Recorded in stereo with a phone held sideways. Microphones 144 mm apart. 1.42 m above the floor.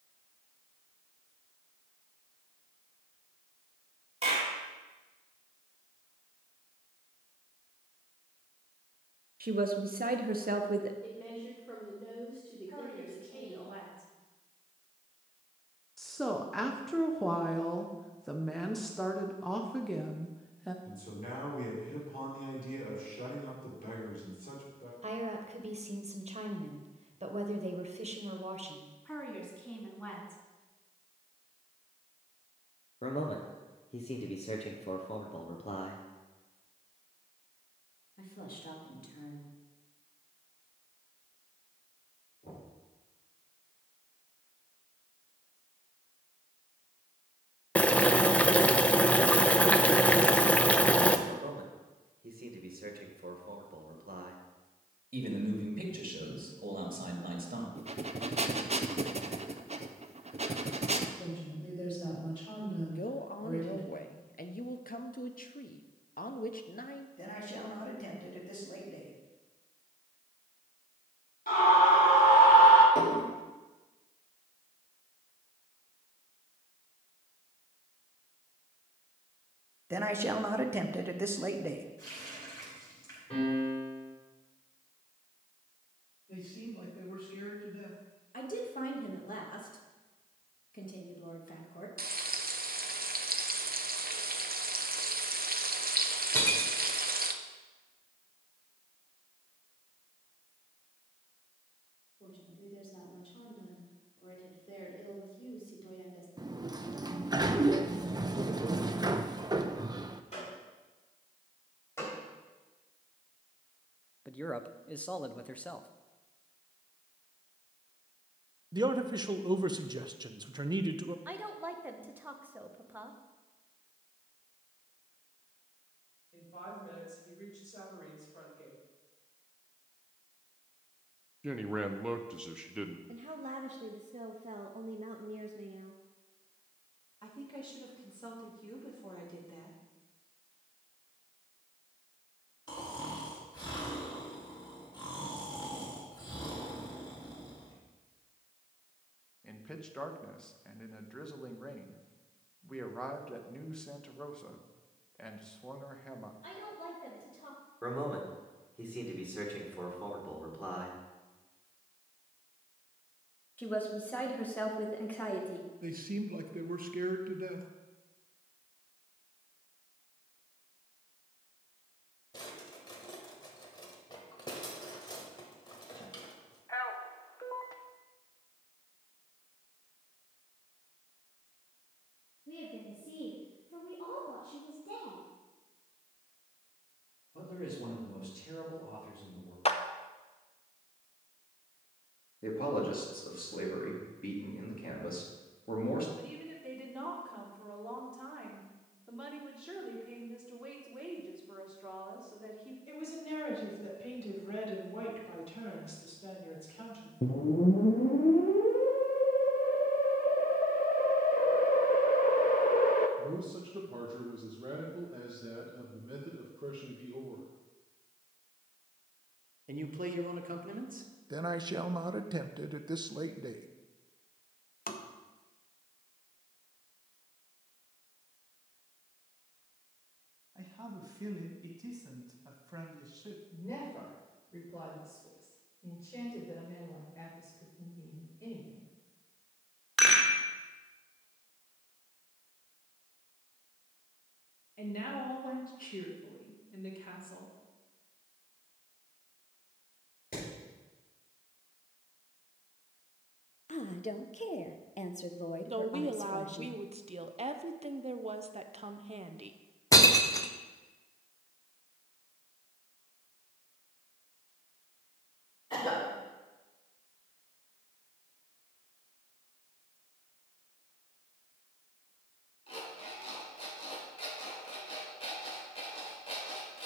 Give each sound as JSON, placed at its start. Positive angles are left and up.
{"t": 4.2, "sound": "a clap", "side_deg": -45, "distance_m": 2.5}
{"t": 9.4, "sound": "a woman speaking", "side_deg": -80, "distance_m": 0.7}
{"t": 11.0, "sound": "a woman speaking", "side_deg": 10, "distance_m": 1.8}
{"t": 12.7, "sound": "a woman speaking", "side_deg": 60, "distance_m": 4.5}
{"t": 16.0, "sound": "a woman speaking", "side_deg": 0, "distance_m": 0.7}
{"t": 20.9, "sound": "a man speaking", "side_deg": 70, "distance_m": 3.5}
{"t": 25.0, "sound": "a woman speaking", "side_deg": -45, "distance_m": 1.3}
{"t": 29.1, "sound": "a woman speaking", "side_deg": 15, "distance_m": 3.0}
{"t": 33.0, "sound": "a man speaking", "side_deg": 45, "distance_m": 0.8}
{"t": 38.2, "sound": "a woman speaking", "side_deg": 80, "distance_m": 2.0}
{"t": 42.4, "sound": "knocking", "side_deg": 90, "distance_m": 4.0}
{"t": 47.8, "sound": "boiling", "side_deg": 10, "distance_m": 0.5}
{"t": 51.3, "sound": "a man speaking", "side_deg": -80, "distance_m": 1.4}
{"t": 55.1, "sound": "a man speaking", "side_deg": -70, "distance_m": 2.0}
{"t": 57.8, "sound": "breathing", "side_deg": -45, "distance_m": 0.6}
{"t": 61.2, "sound": "a woman speaking", "side_deg": 30, "distance_m": 5.0}
{"t": 62.9, "sound": "a man speaking", "side_deg": 70, "distance_m": 0.7}
{"t": 67.2, "sound": "a man speaking", "side_deg": 60, "distance_m": 2.5}
{"t": 71.5, "sound": "a scream", "side_deg": 75, "distance_m": 4.0}
{"t": 73.0, "sound": "dishes clattering", "side_deg": 55, "distance_m": 1.7}
{"t": 79.9, "sound": "a man speaking", "side_deg": -15, "distance_m": 0.9}
{"t": 82.0, "sound": "a running tap", "side_deg": 20, "distance_m": 4.0}
{"t": 83.3, "sound": "a piano", "side_deg": 40, "distance_m": 5.5}
{"t": 86.3, "sound": "a man speaking", "side_deg": 85, "distance_m": 4.5}
{"t": 88.3, "sound": "a woman speaking", "side_deg": 70, "distance_m": 1.8}
{"t": 92.0, "sound": "frying", "side_deg": -85, "distance_m": 0.7}
{"t": 96.3, "sound": "breaking glass", "side_deg": 15, "distance_m": 1.2}
{"t": 102.2, "sound": "a woman speaking", "side_deg": 40, "distance_m": 3.5}
{"t": 106.4, "sound": "a sliding door", "side_deg": -25, "distance_m": 0.5}
{"t": 110.3, "sound": "a gunshot", "side_deg": 50, "distance_m": 3.5}
{"t": 112.0, "sound": "a gunshot", "side_deg": 15, "distance_m": 2.0}
{"t": 114.2, "sound": "a man speaking", "side_deg": 10, "distance_m": 0.5}
{"t": 118.7, "sound": "a man speaking", "side_deg": -30, "distance_m": 0.7}
{"t": 121.2, "sound": "a woman speaking", "side_deg": -15, "distance_m": 1.0}
{"t": 126.3, "sound": "a woman speaking", "side_deg": 60, "distance_m": 5.5}
{"t": 131.4, "sound": "a man speaking", "side_deg": -5, "distance_m": 0.5}
{"t": 133.1, "sound": "a woman speaking", "side_deg": -50, "distance_m": 0.8}
{"t": 137.2, "sound": "a woman speaking", "side_deg": 30, "distance_m": 2.5}
{"t": 142.7, "sound": "snoring", "side_deg": 30, "distance_m": 2.5}
{"t": 149.4, "sound": "a man speaking", "side_deg": 5, "distance_m": 1.1}
{"t": 156.4, "sound": "a woman speaking", "side_deg": 60, "distance_m": 4.0}
{"t": 157.8, "sound": "a man speaking", "side_deg": 10, "distance_m": 1.9}
{"t": 163.6, "sound": "a woman speaking", "side_deg": 10, "distance_m": 1.8}
{"t": 165.8, "sound": "a man speaking", "side_deg": -70, "distance_m": 1.0}
{"t": 172.3, "sound": "a drawer", "side_deg": 30, "distance_m": 1.4}
{"t": 176.7, "sound": "a man speaking", "side_deg": 20, "distance_m": 1.0}
{"t": 182.5, "sound": "a woman speaking", "side_deg": 70, "distance_m": 1.7}
{"t": 187.3, "sound": "a man speaking", "side_deg": 80, "distance_m": 4.5}
{"t": 189.7, "sound": "a clap", "side_deg": 40, "distance_m": 0.6}
{"t": 192.4, "sound": "a man speaking", "side_deg": 75, "distance_m": 2.5}
{"t": 196.2, "sound": "a woman speaking", "side_deg": -5, "distance_m": 3.0}
{"t": 202.9, "sound": "a woman speaking", "side_deg": 45, "distance_m": 4.0}
{"t": 207.2, "sound": "a whoosh", "side_deg": 65, "distance_m": 0.8}
{"t": 213.2, "sound": "a man speaking", "side_deg": -30, "distance_m": 1.3}
{"t": 219.7, "sound": "a man speaking", "side_deg": -65, "distance_m": 1.1}
{"t": 221.3, "sound": "a man speaking", "side_deg": -30, "distance_m": 0.6}
{"t": 224.9, "sound": "tapping", "side_deg": 70, "distance_m": 0.8}
{"t": 230.6, "sound": "a man speaking", "side_deg": -25, "distance_m": 1.5}
{"t": 233.5, "sound": "a woman speaking", "side_deg": 25, "distance_m": 4.5}
{"t": 240.0, "sound": "a rattle", "side_deg": 0, "distance_m": 1.7}
{"t": 244.8, "sound": "a woman speaking", "side_deg": 70, "distance_m": 2.0}
{"t": 250.3, "sound": "hammering", "side_deg": 85, "distance_m": 5.5}
{"t": 253.7, "sound": "a woman speaking", "side_deg": 50, "distance_m": 0.7}
{"t": 255.7, "sound": "a woman speaking", "side_deg": -45, "distance_m": 0.7}
{"t": 259.9, "sound": "breaking glass", "side_deg": 20, "distance_m": 0.7}
{"t": 265.7, "sound": "a cough", "side_deg": 30, "distance_m": 4.5}
{"t": 272.7, "sound": "an alarm clock", "side_deg": 40, "distance_m": 3.0}